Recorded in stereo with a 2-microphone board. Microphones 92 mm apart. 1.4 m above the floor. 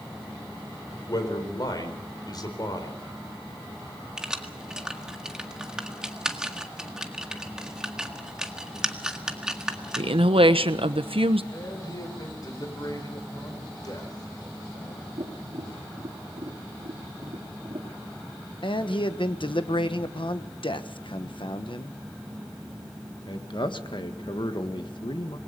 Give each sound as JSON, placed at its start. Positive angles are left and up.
{"t": 1.1, "sound": "a man speaking", "side_deg": 45, "distance_m": 4.5}
{"t": 4.2, "sound": "keys jangling", "side_deg": -10, "distance_m": 1.8}
{"t": 10.0, "sound": "a woman speaking", "side_deg": -75, "distance_m": 1.1}
{"t": 11.5, "sound": "a man speaking", "side_deg": 45, "distance_m": 5.0}
{"t": 15.2, "sound": "tapping", "side_deg": -70, "distance_m": 3.0}
{"t": 18.6, "sound": "a man speaking", "side_deg": 65, "distance_m": 1.3}
{"t": 23.3, "sound": "a man speaking", "side_deg": 60, "distance_m": 1.5}